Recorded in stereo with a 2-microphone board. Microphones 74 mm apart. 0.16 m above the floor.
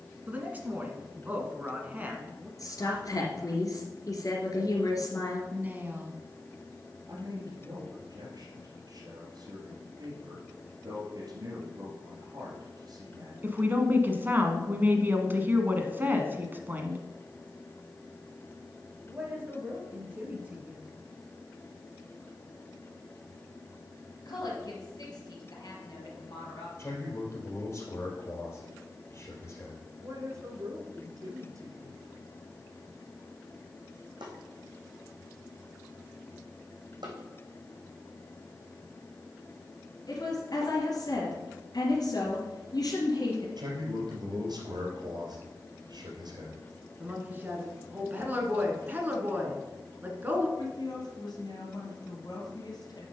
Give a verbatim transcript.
So the next morning, both were on hand. Stop that, please, he said with a humorous smile. Nail. I made no objections to the sheriff's serving paper, though it nearly broke my heart to see that. If we don't make a sound, we may be able to hear what it says, he explained. What has the will contributed to you? Cullet gives sixty to the half-note and Monterey. Chucky looked at the little square cloth, shook his head. What has the will contributed to you? It was as I have said, and if so, you shouldn't hate it. Chucky looked at the little square cloth, shook his head. The monkey shouted, "Oh, peddler boy, peddler boy, let go!" With the was now one of the wealthiest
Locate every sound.
0.3 s a man speaking: 20° right (ahead or behind), 1.7 m
2.6 s a woman speaking: 50° left (ahead or behind), 2.5 m
5.5 s a woman speaking: 25° right (ahead or behind), 1.3 m
7.1 s a man speaking: 65° right (ahead or behind), 3 m
13.4 s a woman speaking: 25° right (ahead or behind), 1.2 m
19.1 s a woman speaking: 25° right (ahead or behind), 3.5 m
24.2 s a woman speaking: 65° left (ahead or behind), 3.5 m
26.8 s a man speaking: 40° left (ahead or behind), 3.5 m
29.9 s a woman speaking: 50° right (ahead or behind), 2.5 m
34.2 s chopping: 85° right, 3.5 m
40.1 s a woman speaking: 60° left (ahead or behind), 3.5 m
43.6 s a man speaking: 70° right (ahead or behind), 3.5 m
47.0 s a woman speaking: 25° right (ahead or behind), 1.9 m
50.6 s a woman speaking: 65° left (ahead or behind), 3.5 m